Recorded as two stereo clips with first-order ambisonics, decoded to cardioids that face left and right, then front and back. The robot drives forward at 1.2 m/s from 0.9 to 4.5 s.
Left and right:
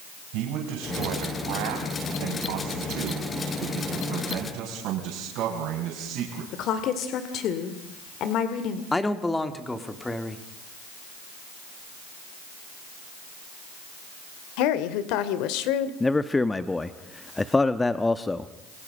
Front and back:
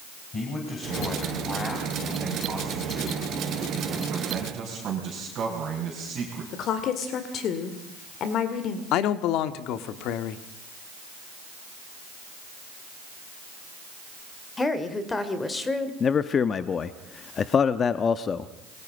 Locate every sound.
0.3 s a man speaking: 60° right, 4.5 m; by 6.4 s 120° right, 4.5 m
6.5 s a woman speaking: 50° left, 2 m
8.9 s a man speaking: 10° left, 1.4 m
14.6 s a woman speaking: 80° left, 2 m
16.0 s a man speaking: 20° left, 0.6 m